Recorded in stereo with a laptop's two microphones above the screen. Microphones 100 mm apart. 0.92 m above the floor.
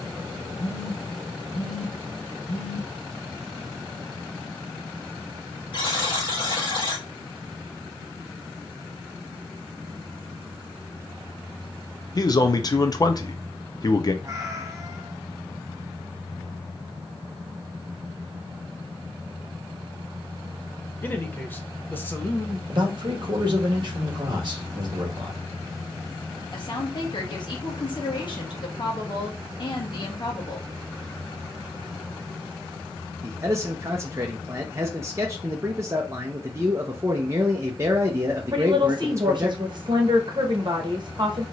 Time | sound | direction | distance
0.6 | a phone buzzing | 70° left (ahead or behind) | 1.0 m
5.7 | a buzzer | 55° left (ahead or behind) | 1.4 m
12.2 | a man speaking | 40° left (ahead or behind) | 0.7 m
14.2 | a cat meowing | 35° right (ahead or behind) | 0.9 m
21.0 | a man speaking | 20° left (ahead or behind) | 0.7 m
22.7 | a man speaking | 50° right (ahead or behind) | 1.2 m
26.5 | a woman speaking | 50° left (ahead or behind) | 1.2 m
33.2 | a man speaking | 25° right (ahead or behind) | 0.6 m
38.5 | a woman speaking | 50° right (ahead or behind) | 1.1 m